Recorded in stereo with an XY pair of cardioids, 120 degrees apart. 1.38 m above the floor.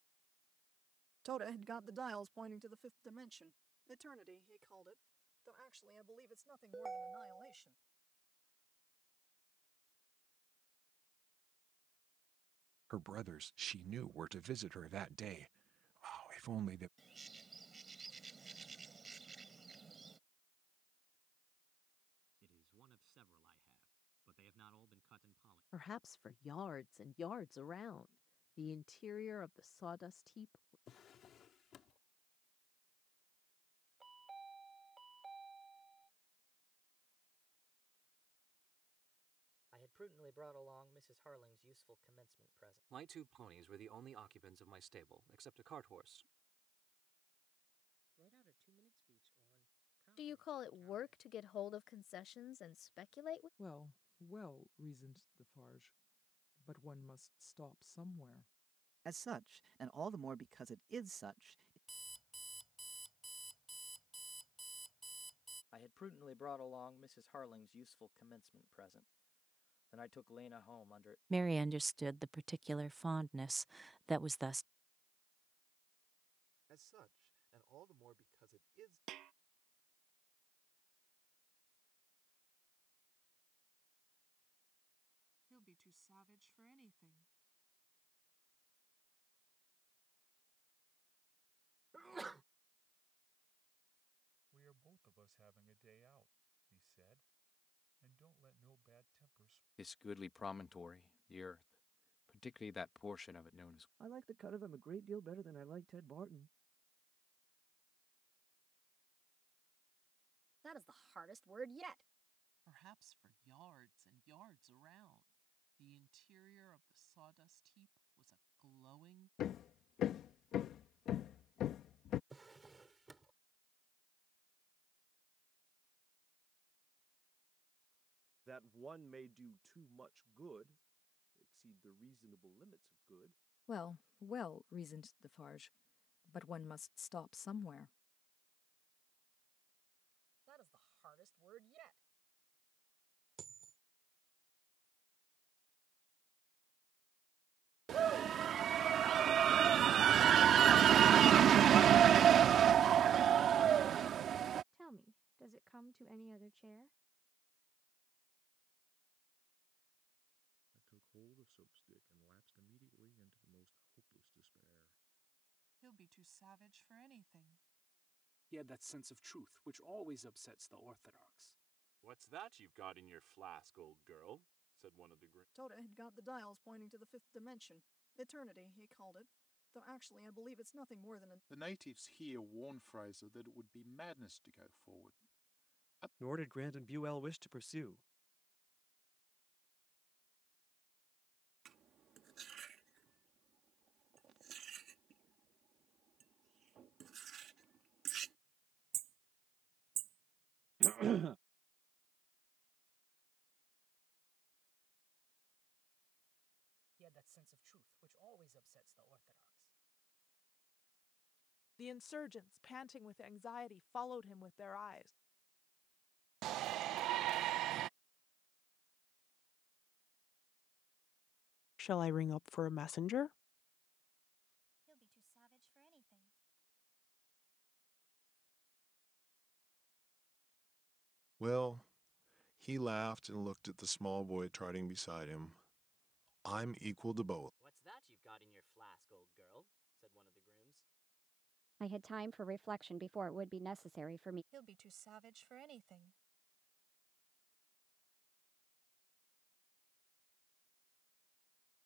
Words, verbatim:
Toda had got the dials pointing to the fifth dimension. Eternity, he called it, though actually I believe it's nothing more than annihilation. Her brothers, she knew, were to visit her that day. Oh, if only the... It is one of several I have, but they have not all been cut and polished. Perhaps for yards and yards around, the interior of the sawdust heap... I had prudently brought along Missus Harling's useful commencement present. My two ponies were the only occupants of my stable, except a cart horse. Write out a two-minute speech on... Do you call it work to get hold of concessions and speculate with? Well, well, reasoned Defarge, but one must stop somewhere. As such, and all the more because it is such... It I had prudently brought along Missus Harling's useful commencement present. Then I took Lena home under... Mary understood the particular fondness that was thus... As such, and all the more because it is... He'll be too savage for anything. We are both of us having a day out, he said. And don't let no bad tempers... This goodly promontory, the earth, particularly that portion of it known as... I like the cut of him a great deal better than I like Ted Barton. That is the hardest word yet. Perhaps for yards and yards around, the interior of the sawdust heap was a glowing... That one may do too much good, exceed the reasonable limits of good. Well, well, reasoned Defarge, but one must stop somewhere. That is the hardest word yet. Tell me, does it come to any other chair? Took hold of Soapstick and lapsed immediately into the most hopeless despair. He'll be too savage for anything. He had that sense of truth which always upsets the orthodox. What's that you've got in your flask, old girl? Said one of the gr- Toda had got the dials pointing to the fifth dimension. Eternity, he called it, though actually I believe it's nothing more than a... The natives here warned Fraser that it would be madness to go forward. Up- Nor did Grant and Buell wish to pursue. He had that sense of truth which always upsets the orthodox. The insurgents, panting with anxiety, followed him with their eyes. Shall I ring up for a messenger? He'll be too savage for anything. Well, he laughed and looked at the small boy trotting beside him. I'm equal to both. What's that you've got in your flask, old girl? Said one of the grooms. I had time for reflection before it would be necessary for me. He'll be too savage for anything.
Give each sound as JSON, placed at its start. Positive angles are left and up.
{"t": 1.2, "sound": "a woman speaking", "azimuth_deg": -55}
{"t": 6.7, "sound": "a ringtone", "azimuth_deg": -15}
{"t": 12.9, "sound": "a man speaking", "azimuth_deg": -50}
{"t": 17.0, "sound": "a bird", "azimuth_deg": -25}
{"t": 22.4, "sound": "a man speaking", "azimuth_deg": -55}
{"t": 25.7, "sound": "a woman speaking", "azimuth_deg": 45}
{"t": 30.9, "sound": "a drawer", "azimuth_deg": 55}
{"t": 34.0, "sound": "a chime", "azimuth_deg": -20}
{"t": 39.7, "sound": "a man speaking", "azimuth_deg": -10}
{"t": 42.9, "sound": "a man speaking", "azimuth_deg": -45}
{"t": 48.2, "sound": "a man speaking", "azimuth_deg": -45}
{"t": 50.2, "sound": "a woman speaking", "azimuth_deg": 60}
{"t": 53.6, "sound": "a woman speaking", "azimuth_deg": 25}
{"t": 59.0, "sound": "a man speaking", "azimuth_deg": -35}
{"t": 61.9, "sound": "an alarm clock", "azimuth_deg": -5}
{"t": 65.7, "sound": "a man speaking", "azimuth_deg": 45}
{"t": 71.3, "sound": "a woman speaking", "azimuth_deg": -10}
{"t": 76.7, "sound": "a man speaking", "azimuth_deg": -65}
{"t": 79.1, "sound": "a snare drum", "azimuth_deg": -65}
{"t": 85.5, "sound": "a woman speaking", "azimuth_deg": -10}
{"t": 91.9, "sound": "a sneeze", "azimuth_deg": -15}
{"t": 94.5, "sound": "a man speaking", "azimuth_deg": -40}
{"t": 99.8, "sound": "a man speaking", "azimuth_deg": 30}
{"t": 104.0, "sound": "a man speaking", "azimuth_deg": -40}
{"t": 110.6, "sound": "a woman speaking", "azimuth_deg": -25}
{"t": 112.7, "sound": "a woman speaking", "azimuth_deg": -65}
{"t": 119.4, "sound": "hammering", "azimuth_deg": 65}
{"t": 122.3, "sound": "a drawer", "azimuth_deg": -15}
{"t": 128.5, "sound": "a man speaking", "azimuth_deg": -20}
{"t": 133.7, "sound": "a woman speaking", "azimuth_deg": 45}
{"t": 140.5, "sound": "a woman speaking", "azimuth_deg": -65}
{"t": 143.4, "sound": "a dropped coin", "azimuth_deg": -40}
{"t": 147.9, "sound": "a scream", "azimuth_deg": -50}
{"t": 154.7, "sound": "a woman speaking", "azimuth_deg": -5}
{"t": 160.7, "sound": "a man speaking", "azimuth_deg": -65}
{"t": 165.8, "sound": "a woman speaking", "azimuth_deg": -40}
{"t": 168.5, "sound": "a man speaking", "azimuth_deg": -5}
{"t": 172.0, "sound": "a man speaking", "azimuth_deg": -55}
{"t": 175.6, "sound": "a woman speaking", "azimuth_deg": 10}
{"t": 181.5, "sound": "a man speaking", "azimuth_deg": 10}
{"t": 186.2, "sound": "a man speaking", "azimuth_deg": 5}
{"t": 191.7, "sound": "cutlery clinking", "azimuth_deg": -50}
{"t": 198.1, "sound": "hammering", "azimuth_deg": -70}
{"t": 200.8, "sound": "a cough", "azimuth_deg": -50}
{"t": 207.0, "sound": "a man speaking", "azimuth_deg": -65}
{"t": 211.8, "sound": "a woman speaking", "azimuth_deg": 40}
{"t": 216.4, "sound": "a shout", "azimuth_deg": -70}
{"t": 221.8, "sound": "a woman speaking", "azimuth_deg": 55}
{"t": 224.9, "sound": "a woman speaking", "azimuth_deg": -20}
{"t": 231.4, "sound": "a man speaking", "azimuth_deg": -10}
{"t": 237.6, "sound": "a man speaking", "azimuth_deg": 0}
{"t": 241.8, "sound": "a woman speaking", "azimuth_deg": -25}
{"t": 244.5, "sound": "a woman speaking", "azimuth_deg": -55}